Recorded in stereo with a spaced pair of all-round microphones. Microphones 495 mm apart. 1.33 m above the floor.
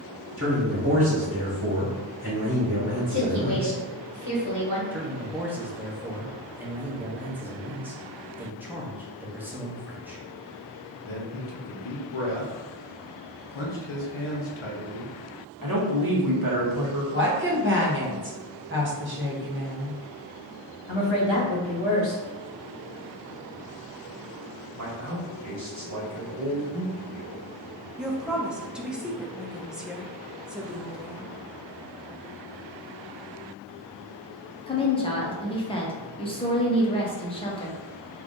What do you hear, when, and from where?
0.4 s a man speaking: 25° right (ahead or behind), 1.3 m
3.1 s a woman speaking: 50° right (ahead or behind), 1.6 m
4.9 s a man speaking: 5° right (ahead or behind), 0.8 m
11.0 s a man speaking: 85° left, 0.9 m
15.6 s a woman speaking: 45° right (ahead or behind), 1.3 m
17.1 s a woman speaking: 25° right (ahead or behind), 1.0 m
20.9 s a woman speaking: 70° left (ahead or behind), 1.2 m
24.7 s a man speaking: 35° right (ahead or behind), 1.6 m
28.0 s a woman speaking: centre (ahead or behind), 0.6 m
34.7 s a woman speaking: 10° left (ahead or behind), 0.8 m